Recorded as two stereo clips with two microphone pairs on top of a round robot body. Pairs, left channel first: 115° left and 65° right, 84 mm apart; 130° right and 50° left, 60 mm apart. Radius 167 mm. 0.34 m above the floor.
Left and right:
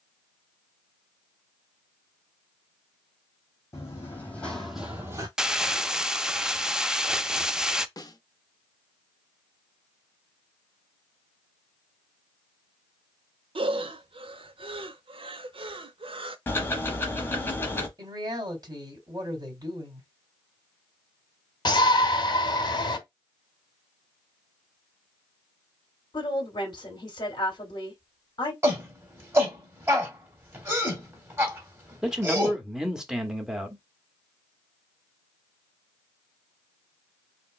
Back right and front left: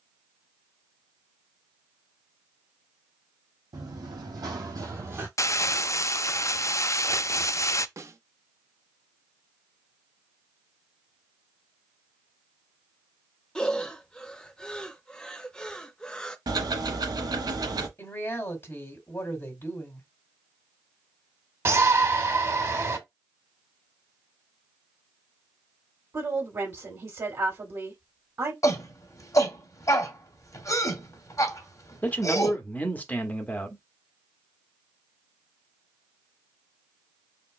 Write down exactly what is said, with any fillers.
In reality, what are they doing? Good old Remsen, he said affably. I... Such a number of men standing about.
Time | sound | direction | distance
3.7 | running footsteps | 60° left | 1.3 m
5.4 | crumpling | 140° right | 0.6 m
8.0 | a snare drum | 75° left | 0.9 m
13.6 | breathing | 55° right | 0.6 m
16.5 | ticking | 50° left | 0.9 m
18.0 | a man speaking | 90° right | 2.5 m
21.6 | a shout | 90° left | 2 m
26.1 | a woman speaking | 85° left | 2 m
28.6 | a shout | 115° right | 2.5 m
32.0 | a man speaking | 130° right | 1.4 m